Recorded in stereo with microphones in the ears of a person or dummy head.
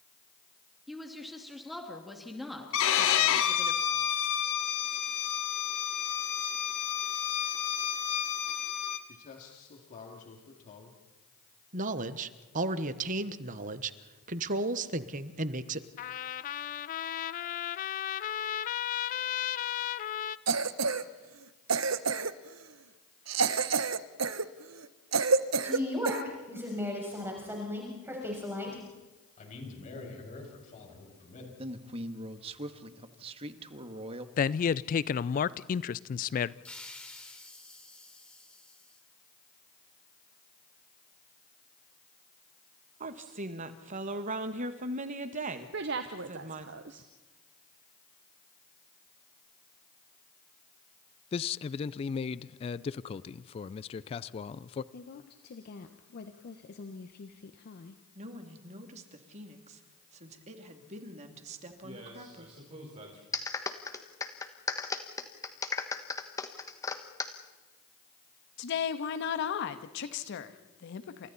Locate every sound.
0.9 s a woman speaking: centre (ahead or behind), 2.5 m
2.7 s a violin: 80° left, 2 m
9.1 s a man speaking: 50° left (ahead or behind), 2.5 m
11.7 s a man speaking: 40° right (ahead or behind), 1.2 m
16.0 s a trumpet: 45° left (ahead or behind), 0.6 m
20.5 s a cough: 75° right (ahead or behind), 1.2 m
25.6 s a woman speaking: 15° right (ahead or behind), 7 m
29.4 s a man speaking: 45° left (ahead or behind), 6.5 m
31.6 s a man speaking: 35° right (ahead or behind), 1.6 m
34.4 s a man speaking: 40° left (ahead or behind), 0.6 m
36.6 s a hiss: 5° left (ahead or behind), 3.5 m
43.0 s a woman speaking: 45° right (ahead or behind), 1.6 m
45.7 s a woman speaking: 65° right (ahead or behind), 1.0 m
51.3 s a man speaking: 35° left (ahead or behind), 0.6 m
54.9 s a woman speaking: 50° left (ahead or behind), 1.3 m
58.1 s a woman speaking: 40° right (ahead or behind), 2.5 m
61.8 s a man speaking: 40° right (ahead or behind), 4.5 m
63.3 s a clap: 15° left (ahead or behind), 1.4 m
68.6 s a woman speaking: 55° left (ahead or behind), 1.5 m